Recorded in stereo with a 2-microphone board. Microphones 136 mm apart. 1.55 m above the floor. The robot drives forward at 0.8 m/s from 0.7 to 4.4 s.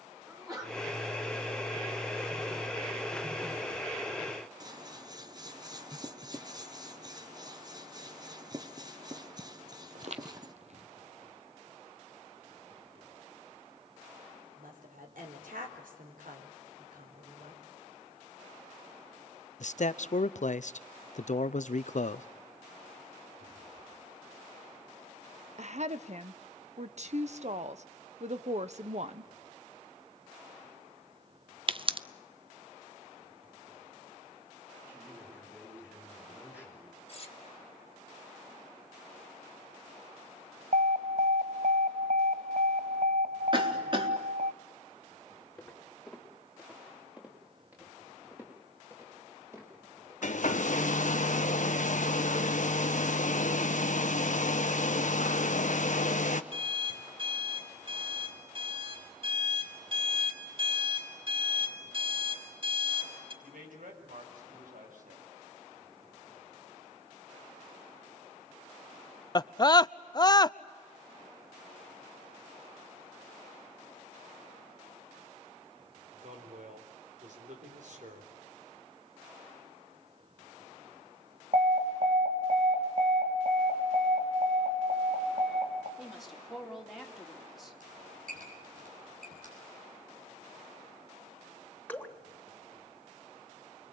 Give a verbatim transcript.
Must have had an attack of some kind, he commented. The steps were replaced. The door was reclosed. Ahead of him were two stalls with a horse in one. Ah! Ah! Gunwale was living astern. They must have quarreled afterwards.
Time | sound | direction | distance
0.3 | a sneeze | 25° right (ahead or behind) | 5.5 m
4.6 | scissors | 30° right (ahead or behind) | 1.2 m
9.9 | footsteps | 55° right (ahead or behind) | 3 m
14.6 | a woman speaking | 85° right | 4.5 m
19.6 | a man speaking | 60° left (ahead or behind) | 0.7 m
23.4 | a cupboard door | 60° right (ahead or behind) | 7.5 m
25.6 | a woman speaking | 55° right (ahead or behind) | 0.9 m
31.7 | a pop | 40° right (ahead or behind) | 0.7 m
34.9 | a man speaking | 10° right (ahead or behind) | 8.5 m
37.1 | cutlery clinking | 45° left (ahead or behind) | 2 m
40.7 | an alarm | 70° right (ahead or behind) | 0.6 m
43.5 | a cough | 35° right (ahead or behind) | 4 m
45.6 | footsteps | 5° left (ahead or behind) | 4.5 m
50.2 | a hair dryer | 65° left (ahead or behind) | 1.2 m
56.5 | an alarm clock | 40° right (ahead or behind) | 5 m
63.4 | a man speaking | 75° right (ahead or behind) | 7.5 m
69.3 | a scream | 30° left (ahead or behind) | 0.6 m
76.1 | a man speaking | 65° right (ahead or behind) | 5 m
81.5 | an alarm | 55° right (ahead or behind) | 3 m
86.0 | a woman speaking | centre (ahead or behind) | 4 m
87.8 | a squeak | 80° right | 7 m
91.9 | dripping | 10° left (ahead or behind) | 3 m